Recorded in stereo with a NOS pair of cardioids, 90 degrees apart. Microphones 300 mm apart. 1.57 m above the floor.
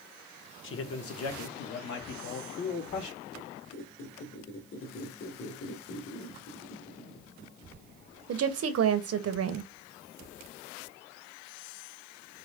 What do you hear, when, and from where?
0.6 s a man speaking: 45° left, 1.6 m; by 3.2 s 75° left, 3 m
3.7 s a squeak: 50° left, 2 m
8.3 s a woman speaking: 55° right, 1.1 m